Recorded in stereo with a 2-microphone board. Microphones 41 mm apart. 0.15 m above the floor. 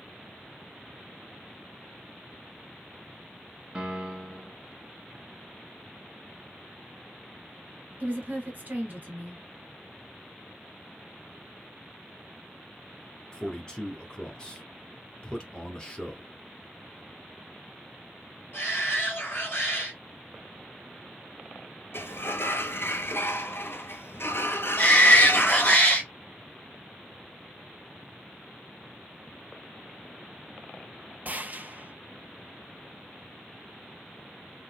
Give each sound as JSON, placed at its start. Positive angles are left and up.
{"t": 3.8, "sound": "a piano", "side_deg": -20, "distance_m": 1.0}
{"t": 8.0, "sound": "a woman speaking", "side_deg": -40, "distance_m": 1.5}
{"t": 13.3, "sound": "a man speaking", "side_deg": 20, "distance_m": 1.2}
{"t": 18.5, "sound": "a shout", "side_deg": 45, "distance_m": 2.5}
{"t": 21.9, "sound": "a sliding door", "side_deg": 65, "distance_m": 0.7}
{"t": 24.8, "sound": "a shout", "side_deg": 35, "distance_m": 2.5}
{"t": 31.2, "sound": "a gunshot", "side_deg": -40, "distance_m": 0.6}